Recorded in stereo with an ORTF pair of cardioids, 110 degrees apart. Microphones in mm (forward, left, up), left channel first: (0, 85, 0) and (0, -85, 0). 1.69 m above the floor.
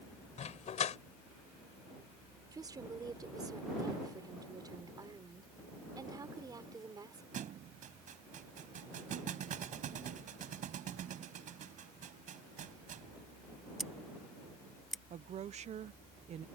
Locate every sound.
0.4 s a dog barking: 50° left
2.5 s a woman speaking: 25° right
7.3 s a thud: 55° right
13.8 s scissors: straight ahead
15.1 s a woman speaking: 45° right